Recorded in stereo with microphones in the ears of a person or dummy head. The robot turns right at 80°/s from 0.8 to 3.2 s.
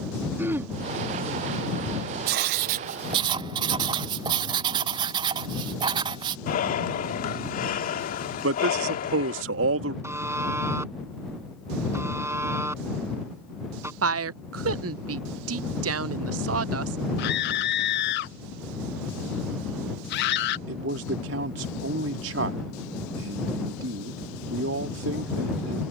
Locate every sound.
0.4 s throat clearing: 15° right (ahead or behind)
2.3 s writing: 110° right; by 6.4 s 35° right
6.5 s breathing: 50° left (ahead or behind)
8.4 s a man speaking: 75° right (ahead or behind)
10.0 s a buzzer: 15° right (ahead or behind)
14.0 s a woman speaking: 80° right
17.2 s a scream: 70° left (ahead or behind)
20.7 s a man speaking: 70° right (ahead or behind)